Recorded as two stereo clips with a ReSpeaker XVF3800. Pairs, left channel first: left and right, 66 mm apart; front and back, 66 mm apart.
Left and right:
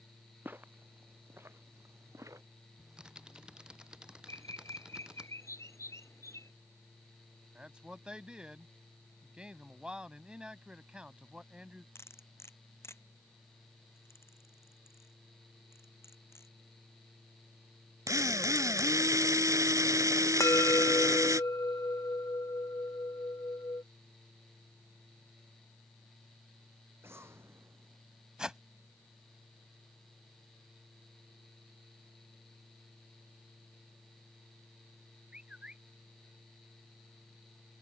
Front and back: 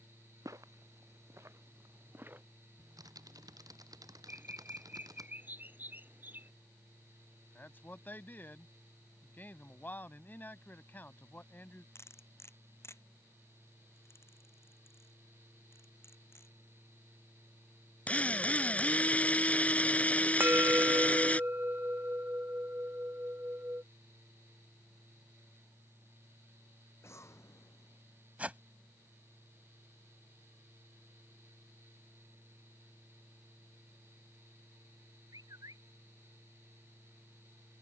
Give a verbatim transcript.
That's what they did. It gave them a wild and inaccurate account of what Andrew...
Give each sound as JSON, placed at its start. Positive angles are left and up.
{"t": 0.5, "sound": "footsteps", "azimuth_deg": -145}
{"t": 2.8, "sound": "typing on a keyboard", "azimuth_deg": -165}
{"t": 4.3, "sound": "a bird", "azimuth_deg": 125}
{"t": 7.5, "sound": "a man speaking", "azimuth_deg": -25}
{"t": 11.9, "sound": "cutlery clinking", "azimuth_deg": 45}
{"t": 18.1, "sound": "a drill", "azimuth_deg": -65}
{"t": 20.4, "sound": "a bell", "azimuth_deg": 125}
{"t": 27.0, "sound": "an explosion", "azimuth_deg": -40}
{"t": 28.4, "sound": "a whoosh", "azimuth_deg": -155}
{"t": 35.3, "sound": "a bird", "azimuth_deg": -160}